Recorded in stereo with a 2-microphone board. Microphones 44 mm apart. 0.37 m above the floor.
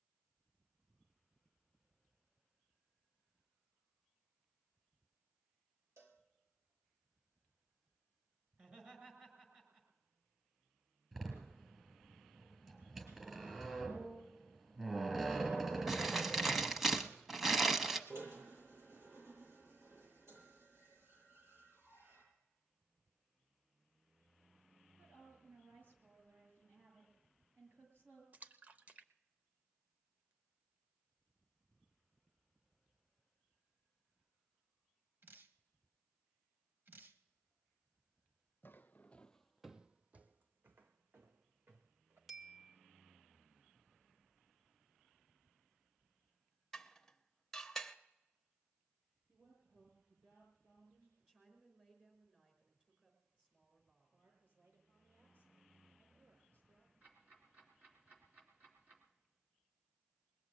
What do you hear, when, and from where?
6.0 s a cowbell: 75° right (ahead or behind), 2.5 m
8.5 s laughter: 25° right (ahead or behind), 6 m
11.1 s a door slam: 15° right (ahead or behind), 5.5 m
15.9 s crumpling: 5° right (ahead or behind), 0.9 m
18.1 s a drill: 80° right, 9 m
25.0 s a woman speaking: 50° right (ahead or behind), 7 m
28.3 s a splash: 40° right (ahead or behind), 0.7 m
35.2 s dripping: 60° right (ahead or behind), 1.0 m
38.6 s footsteps: 55° left (ahead or behind), 0.7 m; by 42.2 s 60° right (ahead or behind), 1.9 m
42.3 s a bell: 5° right (ahead or behind), 0.7 m
46.7 s dishes clattering: 10° left (ahead or behind), 0.7 m
49.3 s a woman speaking: 65° right (ahead or behind), 7 m
51.2 s a woman speaking: 25° right (ahead or behind), 4.5 m
54.1 s a woman speaking: 60° right (ahead or behind), 8 m
57.0 s ticking: 40° right (ahead or behind), 3 m